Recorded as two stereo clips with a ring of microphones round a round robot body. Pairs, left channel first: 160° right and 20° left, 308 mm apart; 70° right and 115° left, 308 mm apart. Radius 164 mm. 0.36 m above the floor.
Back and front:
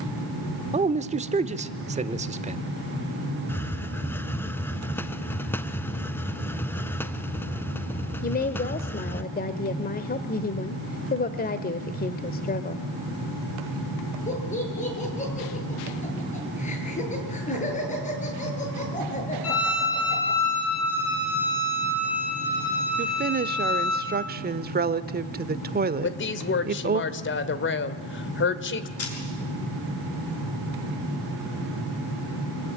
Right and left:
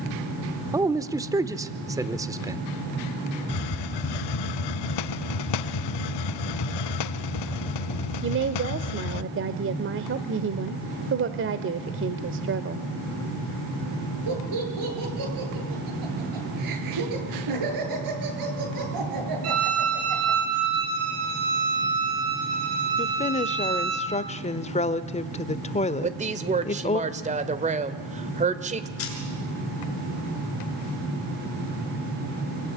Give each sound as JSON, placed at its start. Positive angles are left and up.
{"t": 0.7, "sound": "a man speaking", "azimuth_deg": 50, "distance_m": 1.1}
{"t": 3.5, "sound": "a hiss", "azimuth_deg": -75, "distance_m": 0.7}
{"t": 8.2, "sound": "a woman speaking", "azimuth_deg": 150, "distance_m": 1.1}
{"t": 14.3, "sound": "laughter", "azimuth_deg": 135, "distance_m": 8.5}
{"t": 19.4, "sound": "a violin", "azimuth_deg": 155, "distance_m": 7.5}
{"t": 23.0, "sound": "a woman speaking", "azimuth_deg": -15, "distance_m": 1.1}
{"t": 26.0, "sound": "a woman speaking", "azimuth_deg": 170, "distance_m": 1.6}
{"t": 29.0, "sound": "a camera shutter", "azimuth_deg": -115, "distance_m": 7.0}